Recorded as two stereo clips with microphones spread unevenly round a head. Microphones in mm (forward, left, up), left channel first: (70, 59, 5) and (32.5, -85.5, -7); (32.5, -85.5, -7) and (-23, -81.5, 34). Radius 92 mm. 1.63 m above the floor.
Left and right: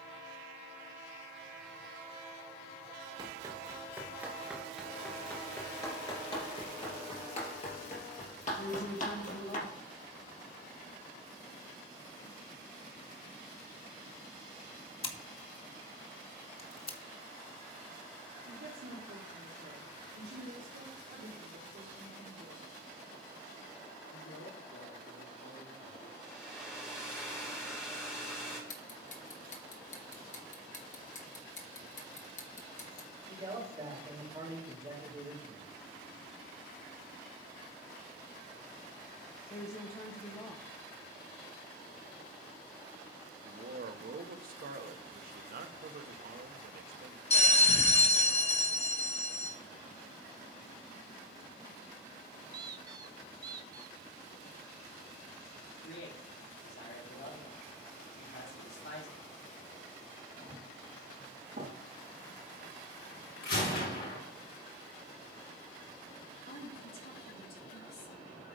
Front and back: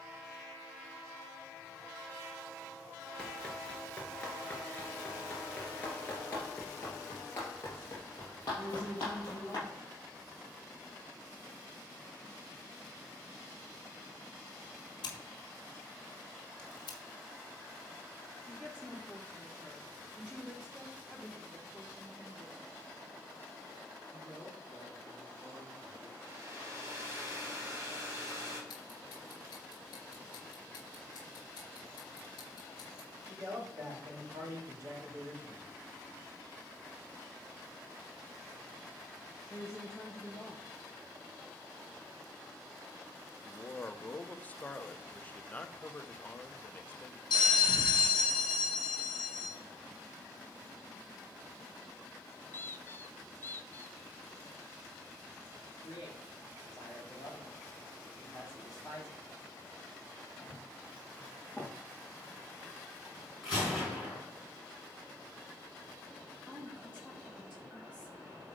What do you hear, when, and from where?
3.2 s running footsteps: 145° right, 1.8 m; by 9.6 s 90° left, 3 m
8.6 s a woman speaking: 125° left, 1.4 m
15.0 s scissors: 30° left, 1.4 m
18.5 s a woman speaking: 115° right, 2.5 m
24.1 s a man speaking: 75° left, 3 m
26.2 s a hair dryer: 150° left, 1.5 m
28.7 s ticking: 70° left, 1.4 m
33.3 s a man speaking: 175° right, 3 m
39.5 s a woman speaking: 125° left, 0.7 m
43.4 s a man speaking: 85° right, 0.9 m
47.3 s a bell: 40° left, 1.2 m
52.5 s a squeak: 115° right, 0.5 m
55.7 s a man speaking: 80° left, 3 m
60.4 s running footsteps: 140° right, 4.5 m; by 64.0 s 150° right, 2.5 m
63.4 s a gunshot: 105° left, 4.5 m
66.5 s a woman speaking: 110° left, 2 m